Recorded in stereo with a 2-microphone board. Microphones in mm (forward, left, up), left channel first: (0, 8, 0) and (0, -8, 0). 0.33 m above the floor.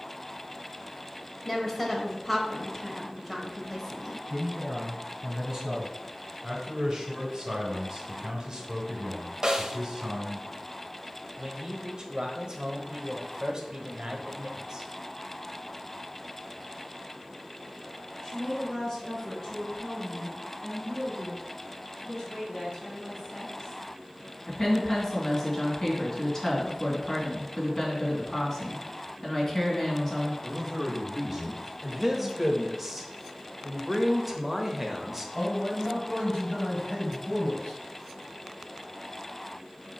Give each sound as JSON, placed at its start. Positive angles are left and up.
{"t": 1.4, "sound": "a woman speaking", "side_deg": 10, "distance_m": 1.4}
{"t": 4.3, "sound": "a man speaking", "side_deg": -25, "distance_m": 3.0}
{"t": 6.4, "sound": "a man speaking", "side_deg": -40, "distance_m": 1.6}
{"t": 9.4, "sound": "a snare drum", "side_deg": -35, "distance_m": 0.9}
{"t": 11.4, "sound": "a man speaking", "side_deg": -40, "distance_m": 1.3}
{"t": 18.2, "sound": "a woman speaking", "side_deg": 5, "distance_m": 3.5}
{"t": 22.0, "sound": "a woman speaking", "side_deg": 35, "distance_m": 2.0}
{"t": 24.5, "sound": "a woman speaking", "side_deg": 20, "distance_m": 2.5}
{"t": 30.4, "sound": "a man speaking", "side_deg": -10, "distance_m": 1.3}
{"t": 31.8, "sound": "a man speaking", "side_deg": -15, "distance_m": 1.0}
{"t": 35.4, "sound": "a man speaking", "side_deg": 45, "distance_m": 2.0}